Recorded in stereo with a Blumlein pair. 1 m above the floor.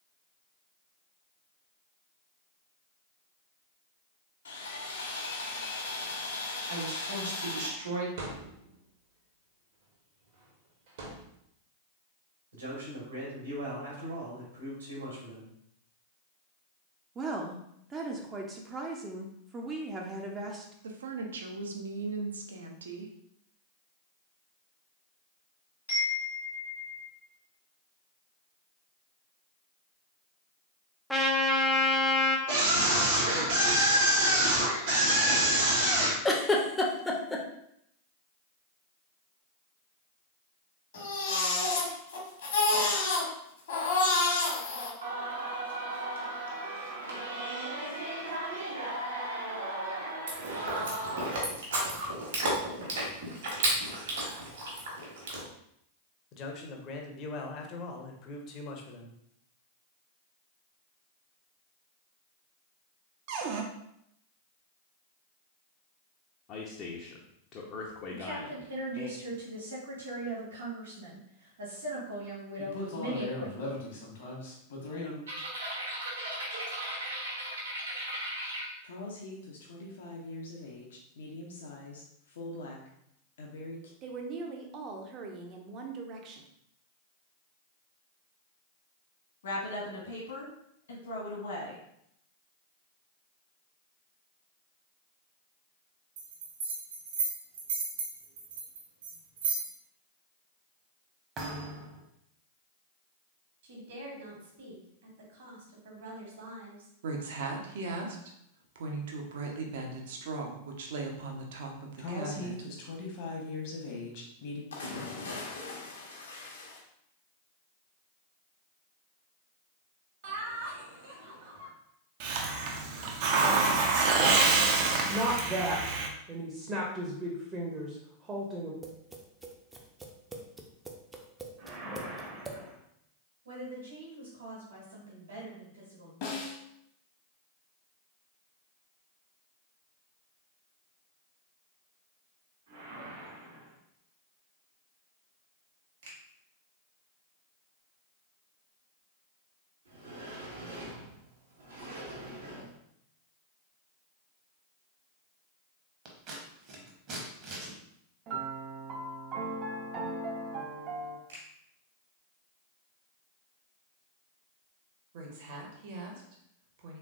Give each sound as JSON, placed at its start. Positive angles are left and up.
{"t": 4.5, "sound": "sawing", "azimuth_deg": 65, "distance_m": 0.8}
{"t": 6.7, "sound": "a woman speaking", "azimuth_deg": -60, "distance_m": 1.4}
{"t": 8.2, "sound": "a thud", "azimuth_deg": -55, "distance_m": 1.0}
{"t": 12.5, "sound": "a man speaking", "azimuth_deg": -70, "distance_m": 1.5}
{"t": 17.1, "sound": "a woman speaking", "azimuth_deg": -25, "distance_m": 0.5}
{"t": 20.8, "sound": "a woman speaking", "azimuth_deg": -65, "distance_m": 0.5}
{"t": 25.9, "sound": "a chime", "azimuth_deg": 65, "distance_m": 1.5}
{"t": 31.1, "sound": "a trumpet", "azimuth_deg": 0, "distance_m": 0.6}
{"t": 32.5, "sound": "a scream", "azimuth_deg": -60, "distance_m": 1.0}
{"t": 36.2, "sound": "a giggle", "azimuth_deg": 10, "distance_m": 0.6}
{"t": 40.9, "sound": "a baby crying", "azimuth_deg": 60, "distance_m": 1.2}
{"t": 45.0, "sound": "singing", "azimuth_deg": -65, "distance_m": 0.8}
{"t": 50.3, "sound": "chewing", "azimuth_deg": -60, "distance_m": 1.4}
{"t": 56.3, "sound": "a man speaking", "azimuth_deg": 35, "distance_m": 0.7}
{"t": 63.3, "sound": "a cupboard door", "azimuth_deg": -45, "distance_m": 0.5}
{"t": 66.5, "sound": "a man speaking", "azimuth_deg": 35, "distance_m": 0.6}
{"t": 68.1, "sound": "a woman speaking", "azimuth_deg": -60, "distance_m": 1.6}
{"t": 72.6, "sound": "a man speaking", "azimuth_deg": 55, "distance_m": 1.1}
{"t": 75.3, "sound": "typing on a keyboard", "azimuth_deg": -70, "distance_m": 1.1}
{"t": 78.8, "sound": "a woman speaking", "azimuth_deg": 60, "distance_m": 0.6}
{"t": 84.0, "sound": "a woman speaking", "azimuth_deg": -35, "distance_m": 0.6}
{"t": 89.4, "sound": "a woman speaking", "azimuth_deg": 65, "distance_m": 1.5}
{"t": 96.2, "sound": "a bell", "azimuth_deg": -55, "distance_m": 1.2}
{"t": 101.4, "sound": "a thud", "azimuth_deg": -25, "distance_m": 0.9}
{"t": 103.6, "sound": "a woman speaking", "azimuth_deg": -60, "distance_m": 1.4}
{"t": 107.0, "sound": "a woman speaking", "azimuth_deg": -55, "distance_m": 0.7}
{"t": 112.0, "sound": "a woman speaking", "azimuth_deg": 50, "distance_m": 1.0}
{"t": 114.7, "sound": "a splash", "azimuth_deg": 70, "distance_m": 0.9}
{"t": 120.2, "sound": "laughter", "azimuth_deg": -55, "distance_m": 1.3}
{"t": 122.2, "sound": "a hiss", "azimuth_deg": -45, "distance_m": 0.5}
{"t": 125.1, "sound": "a woman speaking", "azimuth_deg": -25, "distance_m": 0.7}
{"t": 128.8, "sound": "tapping", "azimuth_deg": -10, "distance_m": 0.5}
{"t": 131.6, "sound": "a whoosh", "azimuth_deg": -35, "distance_m": 0.8}
{"t": 133.4, "sound": "a woman speaking", "azimuth_deg": -65, "distance_m": 1.5}
{"t": 136.2, "sound": "a snare drum", "azimuth_deg": 45, "distance_m": 1.0}
{"t": 142.7, "sound": "a whoosh", "azimuth_deg": -60, "distance_m": 1.5}
{"t": 146.0, "sound": "a finger snap", "azimuth_deg": -55, "distance_m": 1.3}
{"t": 149.8, "sound": "a sliding door", "azimuth_deg": -70, "distance_m": 1.1}
{"t": 156.1, "sound": "scissors", "azimuth_deg": -35, "distance_m": 0.9}
{"t": 158.3, "sound": "a piano", "azimuth_deg": -35, "distance_m": 0.6}
{"t": 161.3, "sound": "a finger snap", "azimuth_deg": -65, "distance_m": 1.5}
{"t": 165.1, "sound": "a woman speaking", "azimuth_deg": -50, "distance_m": 1.0}